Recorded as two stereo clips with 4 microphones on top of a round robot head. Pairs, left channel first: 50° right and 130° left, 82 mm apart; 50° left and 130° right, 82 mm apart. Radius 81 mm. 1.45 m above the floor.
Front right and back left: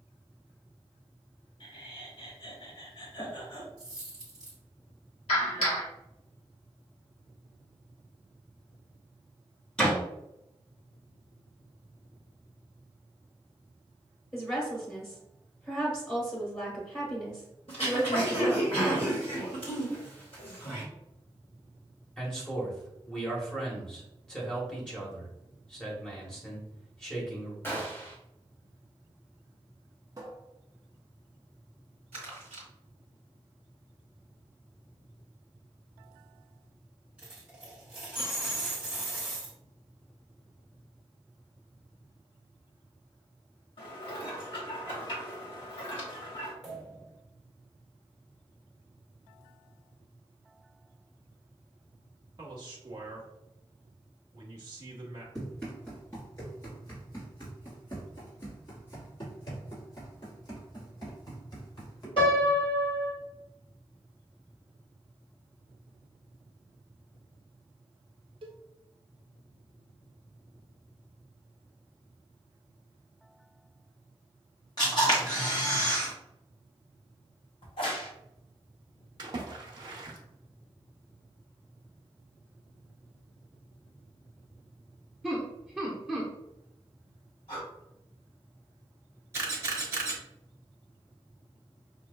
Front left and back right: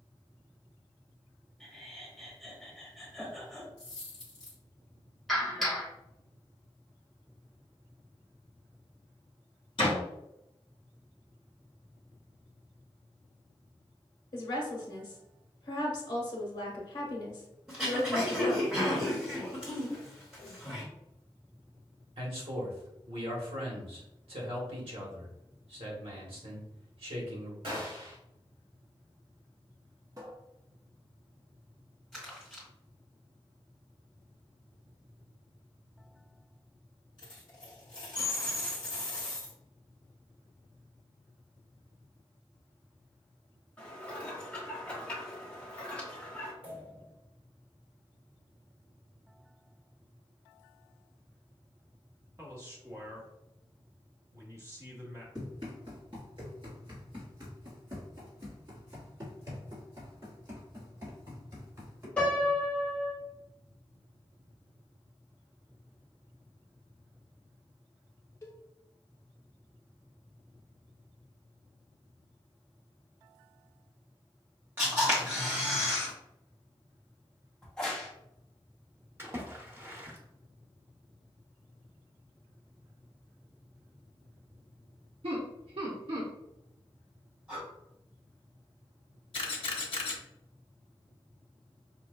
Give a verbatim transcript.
His restlessness, perhaps also his lack of happiness, Henceforth, we are friends to help each other, said Manston, shaking the room. Squire, when you see the map.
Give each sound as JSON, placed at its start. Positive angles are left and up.
{"t": 1.6, "sound": "laughter", "azimuth_deg": -35, "distance_m": 1.4}
{"t": 3.8, "sound": "a dropped coin", "azimuth_deg": 90, "distance_m": 1.0}
{"t": 5.3, "sound": "a clap", "azimuth_deg": -40, "distance_m": 1.3}
{"t": 9.8, "sound": "a door slam", "azimuth_deg": 30, "distance_m": 0.7}
{"t": 14.3, "sound": "a woman speaking", "azimuth_deg": 20, "distance_m": 1.3}
{"t": 17.7, "sound": "throat clearing", "azimuth_deg": -50, "distance_m": 1.5}
{"t": 22.2, "sound": "a man speaking", "azimuth_deg": -130, "distance_m": 1.5}
{"t": 27.6, "sound": "a gunshot", "azimuth_deg": -115, "distance_m": 1.3}
{"t": 30.2, "sound": "a cupboard door", "azimuth_deg": 180, "distance_m": 0.7}
{"t": 32.1, "sound": "crumpling", "azimuth_deg": 140, "distance_m": 1.7}
{"t": 37.2, "sound": "a dropped coin", "azimuth_deg": 60, "distance_m": 0.8}
{"t": 43.8, "sound": "dishes clattering", "azimuth_deg": -25, "distance_m": 1.2}
{"t": 46.6, "sound": "a pop", "azimuth_deg": -135, "distance_m": 1.4}
{"t": 52.4, "sound": "a man speaking", "azimuth_deg": 175, "distance_m": 1.1}
{"t": 55.4, "sound": "running footsteps", "azimuth_deg": -130, "distance_m": 1.5}
{"t": 62.2, "sound": "a piano", "azimuth_deg": -25, "distance_m": 1.3}
{"t": 68.4, "sound": "a cowbell", "azimuth_deg": 110, "distance_m": 0.6}
{"t": 74.8, "sound": "a camera shutter", "azimuth_deg": -70, "distance_m": 1.0}
{"t": 77.6, "sound": "a crack", "azimuth_deg": -30, "distance_m": 0.7}
{"t": 79.2, "sound": "a splash", "azimuth_deg": 165, "distance_m": 0.8}
{"t": 85.2, "sound": "laughter", "azimuth_deg": -145, "distance_m": 1.0}
{"t": 87.5, "sound": "breathing", "azimuth_deg": -60, "distance_m": 2.0}
{"t": 89.3, "sound": "a camera shutter", "azimuth_deg": 70, "distance_m": 0.8}